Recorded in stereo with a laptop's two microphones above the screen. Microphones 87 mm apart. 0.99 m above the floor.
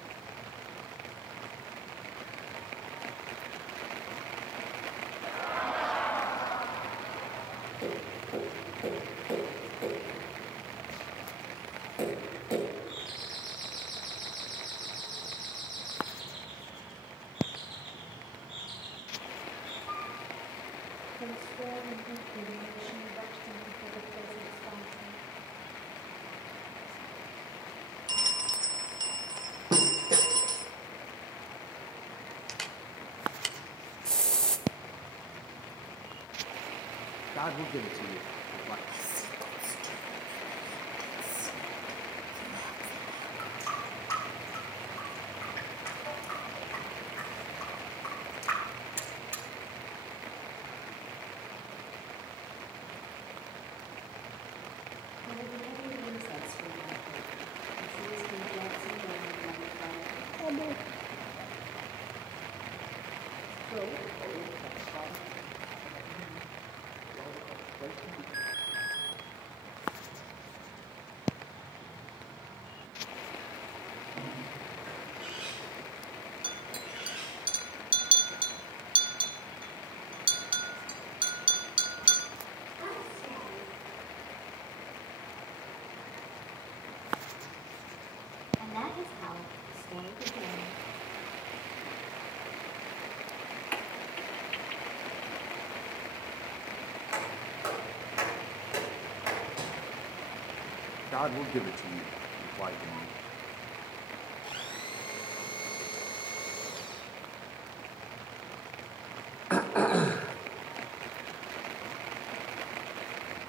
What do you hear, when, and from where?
5.2 s laughter: 35° right (ahead or behind), 1.3 m; by 7.7 s 85° left, 2.0 m
7.8 s tapping: 45° right (ahead or behind), 4.5 m
12.9 s a doorbell: 10° right (ahead or behind), 7.5 m
19.9 s a flute: 10° left (ahead or behind), 1.6 m
21.2 s a woman speaking: 5° left (ahead or behind), 1.4 m
28.1 s a bell: 55° right (ahead or behind), 1.2 m
32.5 s a camera shutter: 5° left (ahead or behind), 1.1 m
34.0 s a hiss: 5° left (ahead or behind), 0.6 m
37.4 s a man speaking: 50° left (ahead or behind), 0.7 m
38.9 s whispering: 55° right (ahead or behind), 0.9 m
43.4 s a running tap: 35° left (ahead or behind), 3 m
49.0 s a buzzer: 25° right (ahead or behind), 4 m
55.3 s a woman speaking: 15° left (ahead or behind), 2.5 m
60.2 s a child speaking: 35° left (ahead or behind), 0.5 m
63.6 s a man speaking: 15° right (ahead or behind), 2 m
68.3 s an alarm: 40° right (ahead or behind), 1.8 m
74.1 s a bird: 10° right (ahead or behind), 3 m
76.4 s a clink: 75° right (ahead or behind), 1.3 m
82.8 s a child speaking: 25° right (ahead or behind), 7.5 m
88.6 s a woman speaking: 15° left (ahead or behind), 2 m
93.7 s a crack: 20° left (ahead or behind), 1.4 m
97.1 s a clap: 40° right (ahead or behind), 3.5 m
99.6 s a gunshot: 70° right (ahead or behind), 2 m
101.1 s a man speaking: 35° left (ahead or behind), 0.9 m
104.4 s a blender: 70° left (ahead or behind), 1.1 m
109.5 s throat clearing: 15° left (ahead or behind), 0.7 m